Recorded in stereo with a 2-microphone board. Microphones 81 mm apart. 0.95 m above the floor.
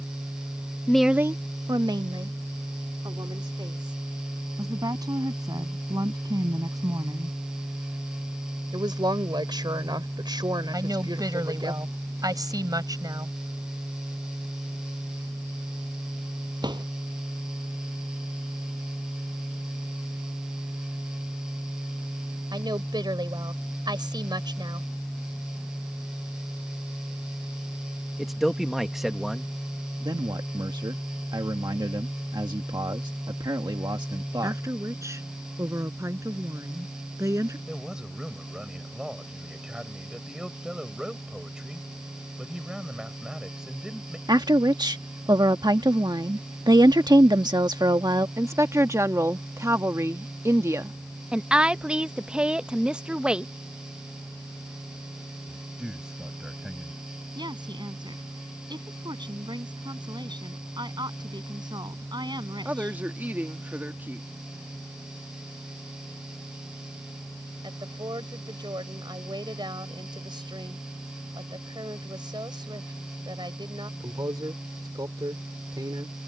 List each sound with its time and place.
0.9 s a woman speaking: 15° left (ahead or behind); by 4.0 s 80° right
4.6 s a woman speaking: 60° right (ahead or behind)
8.7 s a woman speaking: 75° right (ahead or behind)
10.7 s a woman speaking: 55° right (ahead or behind)
16.6 s a drawer: 75° right (ahead or behind)
22.5 s a woman speaking: 75° right (ahead or behind)
28.2 s a man speaking: 5° right (ahead or behind)
30.0 s a man speaking: 70° right (ahead or behind)
34.4 s a woman speaking: 40° right (ahead or behind)
37.7 s a man speaking: 10° right (ahead or behind)
44.3 s a woman speaking: 70° right (ahead or behind)
48.4 s a woman speaking: 40° right (ahead or behind)
51.3 s a woman speaking: 10° right (ahead or behind)
55.5 s a man speaking: 10° right (ahead or behind)
57.4 s a woman speaking: 75° right (ahead or behind)
62.6 s a woman speaking: 25° right (ahead or behind)
67.6 s a woman speaking: 80° right
74.0 s a man speaking: 70° right (ahead or behind)